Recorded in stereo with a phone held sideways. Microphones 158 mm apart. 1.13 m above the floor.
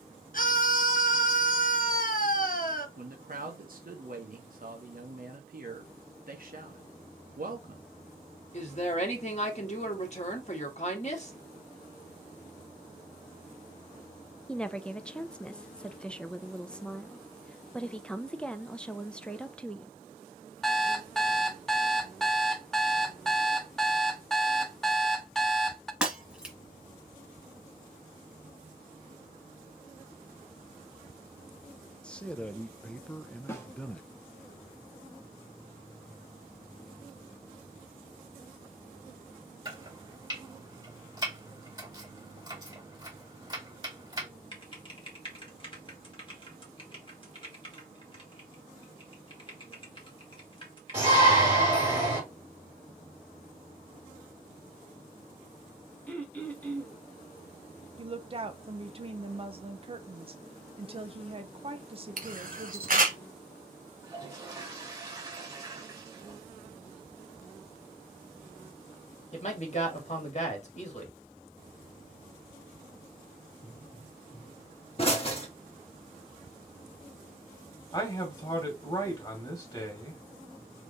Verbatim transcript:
When the crowd that stood waiting saw the young man appear, they shouted, "Welcome." "Is there anything I can do in return for your kindness?" "He never gave a chance, miss," said Fisher with a little smile. "But if he comes again, I'll show him straight up to you." Said I'd eat paper, and I've done it. He looked out from between the muslin curtains until he had quite disappeared through the street. It might be gotten upon the guides easily. I have thought it right on this day.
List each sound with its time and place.
0.3 s a scream: 60° left (ahead or behind), 1.3 m
3.0 s a man speaking: 65° right (ahead or behind), 1.0 m
8.5 s a woman speaking: 45° left (ahead or behind), 1.3 m
14.5 s a woman speaking: 5° left (ahead or behind), 0.5 m
20.6 s an alarm clock: 5° left (ahead or behind), 0.6 m
26.0 s breaking glass: 5° right (ahead or behind), 2 m
32.0 s a man speaking: 5° left (ahead or behind), 0.5 m
33.5 s a snare drum: 15° left (ahead or behind), 1.0 m
39.6 s chopping: 25° right (ahead or behind), 2 m
44.5 s typing on a keyboard: 35° left (ahead or behind), 1.6 m
50.9 s a shout: 30° right (ahead or behind), 2 m
56.1 s throat clearing: 10° left (ahead or behind), 1.0 m
58.0 s a woman speaking: 35° right (ahead or behind), 0.7 m
62.2 s a camera shutter: 60° right (ahead or behind), 0.9 m
64.0 s a toilet flushing: 25° right (ahead or behind), 2 m
69.3 s a man speaking: 45° left (ahead or behind), 1.6 m
73.6 s a pop: 40° left (ahead or behind), 1.2 m
77.9 s a man speaking: 30° left (ahead or behind), 1.5 m